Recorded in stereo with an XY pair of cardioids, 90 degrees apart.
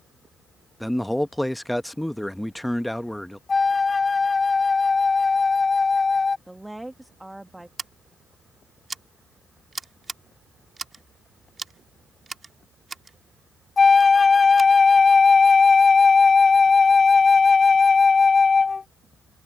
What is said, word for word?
Then the whole place got smoother and we turned outward. The legs are by...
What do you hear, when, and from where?
0.8 s a man speaking: 5° left
3.5 s a flute: 35° left
6.5 s a woman speaking: 10° right
7.8 s scissors: 35° right
13.8 s a flute: 35° left